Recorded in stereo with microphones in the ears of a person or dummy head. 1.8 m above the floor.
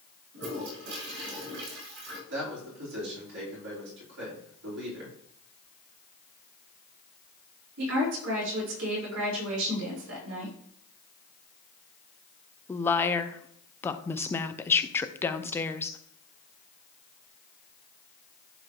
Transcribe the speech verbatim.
That was the position taken by Mister Cliff, the leader. The arts graduates gave a graduation dance that night. Liar, thought Miss Mapp as she tripped downstairs.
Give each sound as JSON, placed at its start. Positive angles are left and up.
{"t": 0.3, "sound": "a toilet flushing", "side_deg": -85, "distance_m": 4.5}
{"t": 2.3, "sound": "a man speaking", "side_deg": -75, "distance_m": 4.5}
{"t": 7.8, "sound": "a woman speaking", "side_deg": -80, "distance_m": 5.0}
{"t": 12.7, "sound": "a woman speaking", "side_deg": 10, "distance_m": 0.6}